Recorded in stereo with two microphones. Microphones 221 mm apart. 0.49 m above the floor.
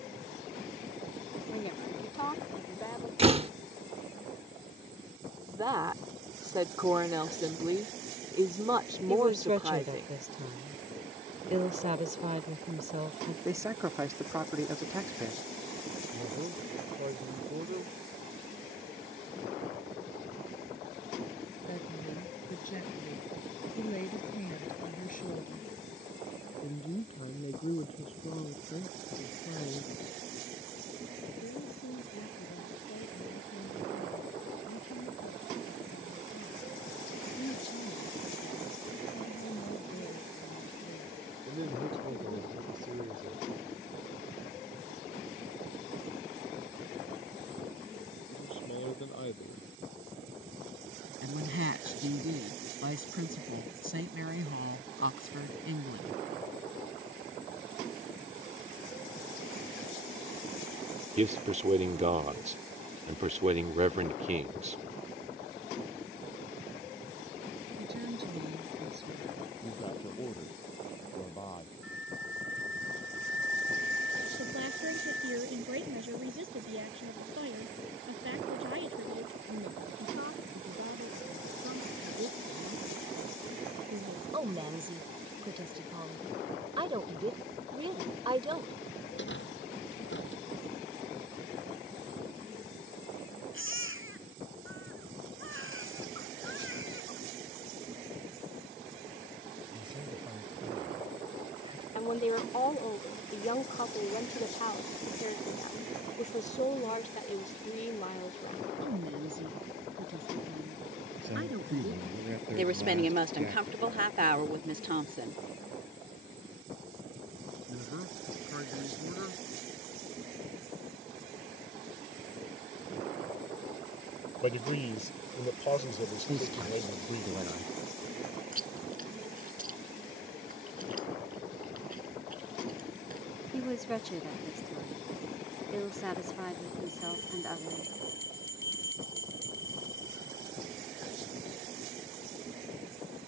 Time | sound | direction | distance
1.5 | a woman speaking | 25° left (ahead or behind) | ?
3.2 | a door slam | 25° right (ahead or behind) | ?
5.5 | a woman speaking | 15° right (ahead or behind) | ?
9.1 | a woman speaking | 30° right (ahead or behind) | ?
13.4 | a man speaking | 15° right (ahead or behind) | ?
16.1 | a man speaking | 40° right (ahead or behind) | ?
21.7 | a woman speaking | 35° left (ahead or behind) | ?
26.6 | a woman speaking | 30° left (ahead or behind) | ?
31.4 | a woman speaking | 80° left | ?
37.4 | a woman speaking | 50° left (ahead or behind) | ?
41.5 | a man speaking | 35° right (ahead or behind) | ?
48.3 | a man speaking | 70° left (ahead or behind) | ?
51.2 | a woman speaking | 65° right (ahead or behind) | ?
61.2 | a man speaking | 30° right (ahead or behind) | ?
67.8 | a woman speaking | 50° right (ahead or behind) | ?
69.6 | a man speaking | 25° left (ahead or behind) | ?
71.8 | a flute | 85° right | ?
74.4 | a woman speaking | 65° right (ahead or behind) | ?
79.5 | a woman speaking | 65° right (ahead or behind) | ?
84.3 | a woman speaking | 25° right (ahead or behind) | ?
89.1 | a rattle | 55° left (ahead or behind) | ?
93.5 | a baby crying | 65° right (ahead or behind) | ?
99.7 | a man speaking | 20° right (ahead or behind) | ?
102.0 | a woman speaking | 30° left (ahead or behind) | ?
108.8 | a woman speaking | 60° right (ahead or behind) | ?
111.2 | a man speaking | 55° right (ahead or behind) | ?
112.6 | a woman speaking | 40° right (ahead or behind) | ?
117.7 | a man speaking | 80° right | ?
124.4 | a man speaking | 30° left (ahead or behind) | ?
126.3 | a man speaking | 20° right (ahead or behind) | ?
128.5 | chewing | 40° right (ahead or behind) | ?
133.5 | a woman speaking | centre (ahead or behind) | ?
136.9 | a bell | 50° left (ahead or behind) | ?